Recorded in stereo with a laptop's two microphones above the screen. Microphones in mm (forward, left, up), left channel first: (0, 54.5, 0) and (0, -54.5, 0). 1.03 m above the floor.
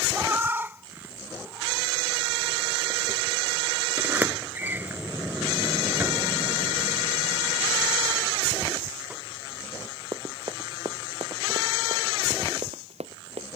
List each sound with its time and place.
0.1 s a cat meowing: 20° right (ahead or behind)
4.0 s a sliding door: 20° right (ahead or behind)
10.1 s running footsteps: 50° right (ahead or behind); by 13.5 s 75° right (ahead or behind)